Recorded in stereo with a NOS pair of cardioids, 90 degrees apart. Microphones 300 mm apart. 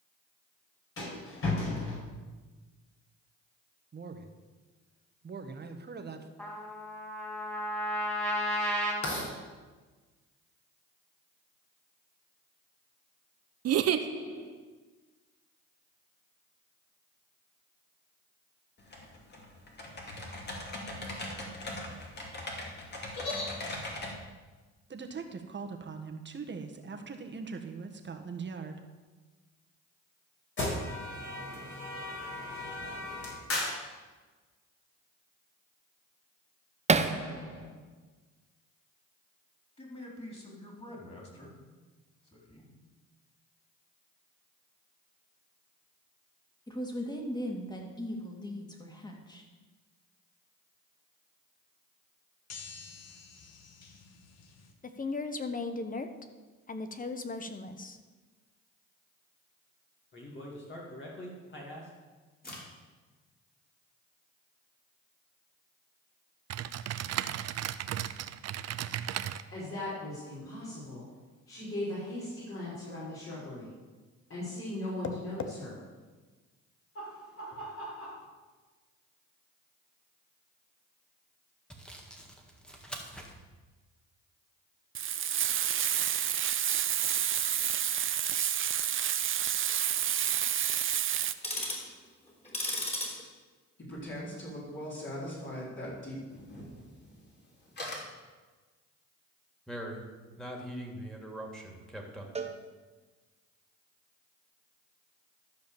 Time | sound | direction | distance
1.0 | a rattle | 45° left | 4.5 m
3.9 | a man speaking | 35° right | 1.4 m
6.4 | a trumpet | 5° left | 3.5 m
9.0 | writing | 50° left | 4.5 m
13.7 | a giggle | 60° right | 0.8 m
18.8 | typing on a keyboard | 35° left | 2.5 m
23.2 | a giggle | 60° left | 5 m
24.9 | a woman speaking | 40° right | 1.5 m
30.6 | an alarm | 40° left | 4.5 m
33.5 | a clap | 45° left | 3.5 m
36.9 | hammering | 25° right | 0.9 m
39.8 | a man speaking | 20° left | 4.5 m
46.7 | a woman speaking | 15° left | 2.5 m
52.5 | a chime | 60° left | 1.6 m
54.8 | a woman speaking | 30° left | 1.0 m
60.1 | a man speaking | 40° left | 2.5 m
62.4 | a crack | 30° left | 3.5 m
66.5 | typing on a keyboard | 60° right | 0.6 m
69.5 | a woman speaking | 50° left | 5.5 m
75.0 | tapping | 50° left | 1.0 m
77.0 | laughter | 50° left | 3.5 m
81.7 | sawing | 5° left | 1.8 m
85.0 | frying | 45° right | 0.5 m
91.4 | ticking | 20° left | 4 m
93.8 | a woman speaking | 40° left | 4 m
96.3 | a camera shutter | 35° left | 3 m
99.7 | a man speaking | straight ahead | 3 m
102.3 | a cowbell | 20° right | 1.2 m